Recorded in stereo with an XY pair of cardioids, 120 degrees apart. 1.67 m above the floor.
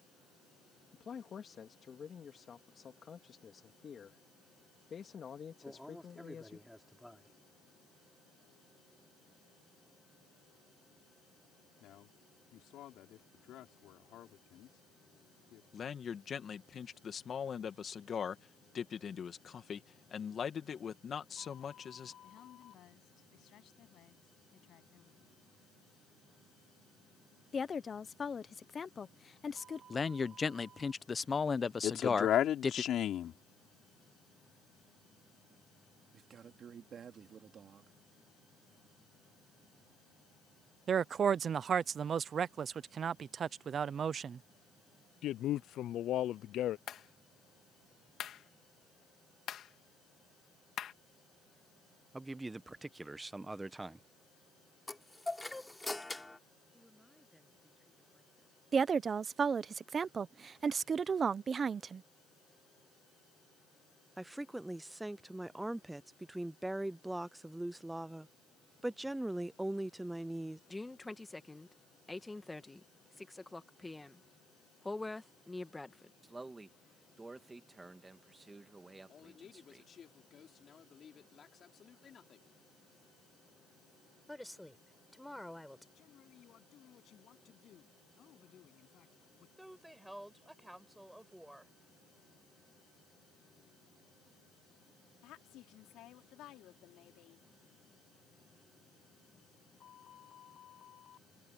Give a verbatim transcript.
Apply horse sense to ridding yourself of self-consciousness and fear. Face an audience well, as frequently everybody as you has to buy. Now, you saw that if the dress were a harlequin's... Lanyard gently pinched the small end of a cigar, dipped it into his coffee, and lighted it with not so much as his... They hummed and buzzed, they stretched their legs, they tried their wings. The other dolls followed his example, and scooted... Lanyard gently pinched the small end of a it's cigar... It's a dreaded dipped shame. We've got it very badly, little dog. There are chords in the hearts of the most reckless which cannot be touched without emotion. He had moved from the wall of the garret. I'll give you the particulars some other time. The other dolls followed his example and scooted along behind him. I frequently sank to my armpits between buried blocks of loose lava, but generally only to my knees. June twenty-second, eighteen thirty, six o'clock p m Holworth, near Bradford. Slowly, Dorothy turned and pursued her way up Regent Street. All it needed was a cheerful ghost, and now I believe it lacks absolutely nothing. Go to sleep. Tomorrow I will... T Generally, you are doing what you want to do. Overdoing, in fact. So they held a council of war. Perhaps you can say what the value of them may be.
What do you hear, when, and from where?
0.9 s a man speaking: 35° left
5.6 s a man speaking: straight ahead
11.8 s a man speaking: 65° left
15.7 s a man speaking: 35° left
22.2 s a woman speaking: 60° left
27.5 s a woman speaking: 25° left
29.9 s a man speaking: 25° left
31.8 s a man speaking: 55° left
36.1 s a man speaking: 50° right
40.9 s a man speaking: 45° right
45.2 s a man speaking: 60° left
46.9 s a clap: 55° left
52.1 s a man speaking: 15° right
54.9 s a chime: 5° left
56.7 s a woman speaking: straight ahead
58.7 s a woman speaking: 40° right
64.2 s a woman speaking: 10° right
70.7 s a woman speaking: 5° left
76.2 s a man speaking: 20° right
79.1 s a man speaking: 40° left
84.3 s a woman speaking: straight ahead
86.0 s a man speaking: 50° left
89.6 s a woman speaking: 10° right
95.2 s a woman speaking: 70° left